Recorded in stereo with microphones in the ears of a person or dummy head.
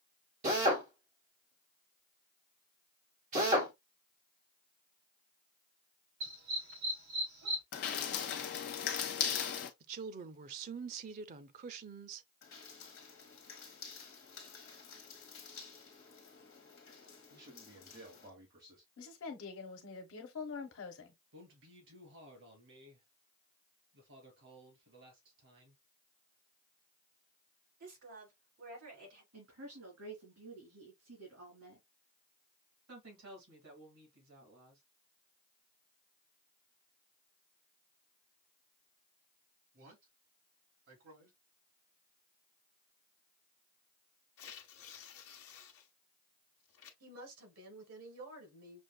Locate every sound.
0.4 s a drill: 30° right (ahead or behind), 1.4 m
6.2 s a dog barking: 70° right (ahead or behind), 4 m
7.7 s dripping: 45° left (ahead or behind), 0.6 m
9.8 s a woman speaking: 50° right (ahead or behind), 0.6 m
12.4 s dripping: 55° left (ahead or behind), 1.4 m
17.3 s a man speaking: 45° right (ahead or behind), 1.6 m
19.0 s a woman speaking: 75° left (ahead or behind), 1.2 m
21.3 s a man speaking: 80° right, 2.5 m
27.8 s a woman speaking: 55° right (ahead or behind), 2.5 m
29.3 s a woman speaking: 85° right, 3.5 m
32.9 s a woman speaking: 75° right (ahead or behind), 2.5 m
39.7 s a man speaking: 55° right (ahead or behind), 2 m
44.4 s tearing paper: 75° left (ahead or behind), 1.0 m
47.0 s a woman speaking: 80° right, 1.7 m